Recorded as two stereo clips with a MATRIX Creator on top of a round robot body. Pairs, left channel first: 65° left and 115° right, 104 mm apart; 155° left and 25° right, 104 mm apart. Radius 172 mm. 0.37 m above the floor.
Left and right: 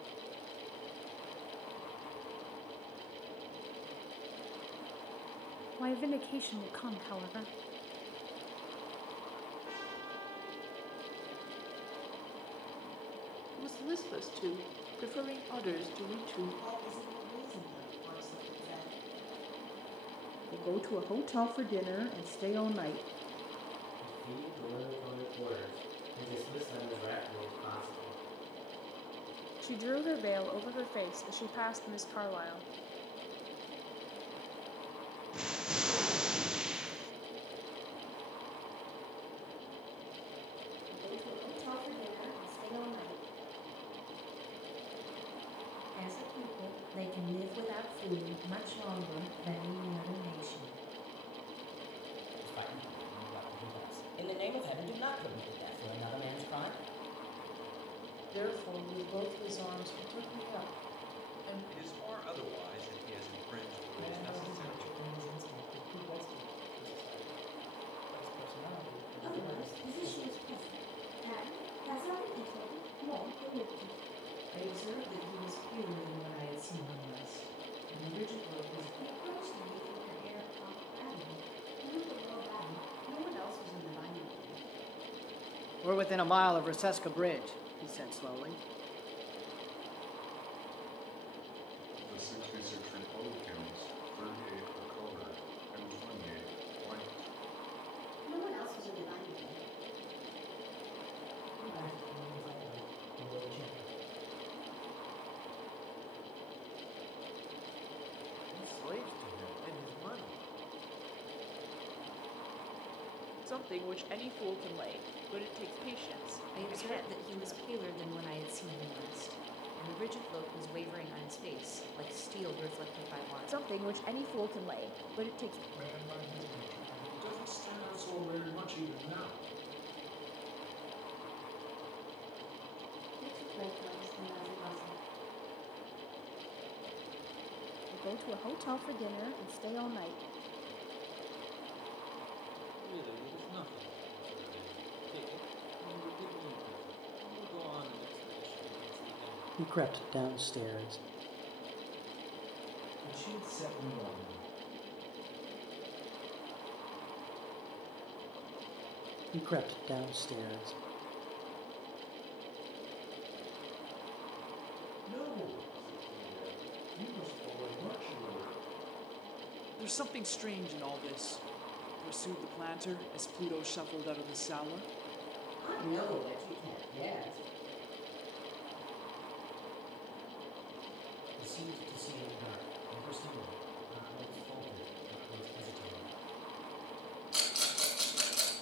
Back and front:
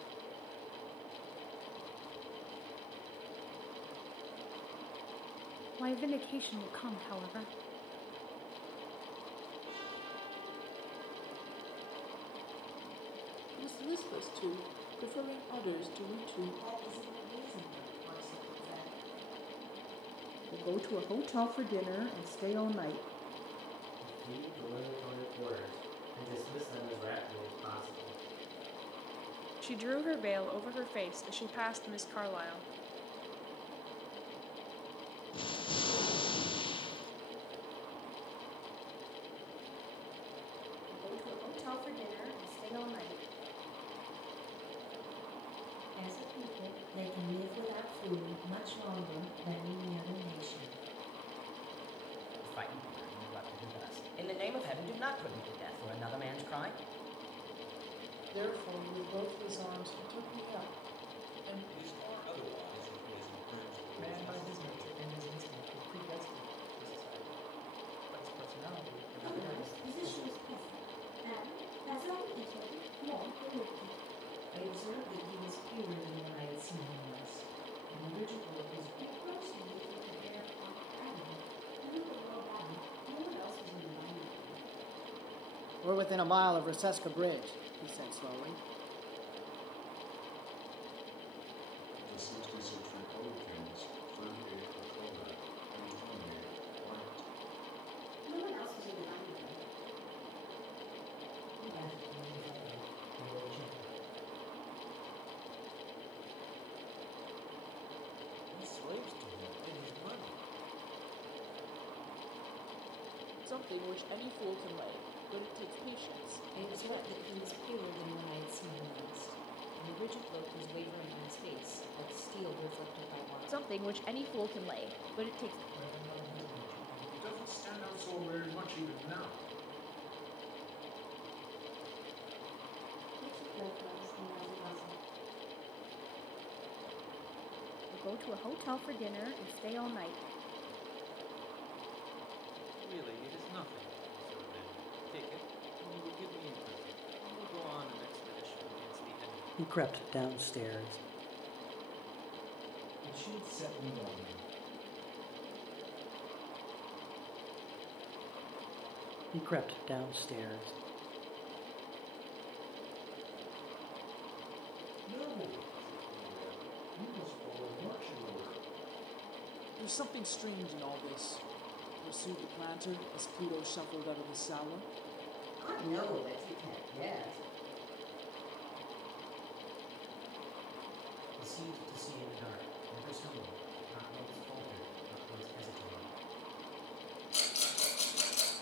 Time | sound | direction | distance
5.8 | a woman speaking | 105° left | 1.1 m
9.6 | a trumpet | 45° right | 3.5 m
13.6 | a woman speaking | 145° left | 1.7 m
16.6 | a woman speaking | 15° left | 5 m
20.5 | a woman speaking | 115° left | 1.3 m
24.0 | a man speaking | 30° left | 6 m
29.6 | a woman speaking | 70° left | 1.1 m
35.3 | an explosion | 165° left | 0.5 m
40.9 | a woman speaking | 115° right | 4.5 m
46.0 | a woman speaking | 45° right | 3.5 m
52.4 | a man speaking | 75° left | 2.5 m
58.3 | a woman speaking | 20° left | 3 m
61.7 | a man speaking | 165° left | 3 m
64.0 | a man speaking | 40° left | 2.5 m
69.2 | a woman speaking | 30° left | 8.5 m
74.5 | a woman speaking | 10° left | 6.5 m
79.0 | a woman speaking | straight ahead | 6 m
83.1 | a woman speaking | 30° right | 3.5 m
85.8 | a man speaking | 10° right | 1.2 m
92.0 | a man speaking | 175° left | 3.5 m
98.2 | a woman speaking | 20° left | 9 m
101.6 | a man speaking | straight ahead | 6.5 m
108.5 | a man speaking | 5° right | 1.9 m
113.5 | a woman speaking | 35° right | 1.2 m
116.5 | a woman speaking | 160° left | 2 m
123.5 | a woman speaking | 130° right | 0.8 m
125.8 | a man speaking | 160° left | 3.5 m
127.1 | a man speaking | 130° right | 4 m
133.2 | a woman speaking | 5° right | 7.5 m
137.9 | a woman speaking | 85° left | 1.0 m
142.8 | a man speaking | 115° right | 1.5 m
149.6 | a man speaking | 140° right | 1.2 m
153.0 | a man speaking | 15° left | 6 m
159.3 | a man speaking | 90° right | 1.3 m
165.1 | a man speaking | 25° right | 6 m
169.8 | a woman speaking | 150° left | 1.2 m
175.6 | a woman speaking | 35° left | 5 m
181.4 | a man speaking | 80° right | 4.5 m
187.3 | a rattle | 160° left | 3.5 m